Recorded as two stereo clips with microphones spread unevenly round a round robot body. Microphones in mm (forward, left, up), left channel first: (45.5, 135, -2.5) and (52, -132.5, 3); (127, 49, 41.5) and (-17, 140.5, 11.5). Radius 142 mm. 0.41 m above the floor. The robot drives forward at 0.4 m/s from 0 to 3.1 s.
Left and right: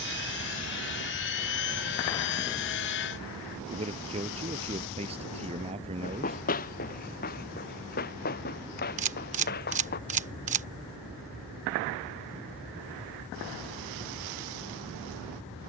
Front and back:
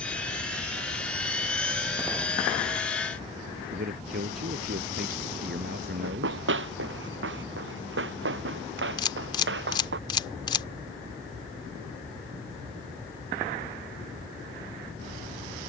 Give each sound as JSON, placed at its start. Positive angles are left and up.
{"t": 3.7, "sound": "a man speaking", "azimuth_deg": -160}
{"t": 6.0, "sound": "running footsteps", "azimuth_deg": 155}
{"t": 9.0, "sound": "a camera shutter", "azimuth_deg": -90}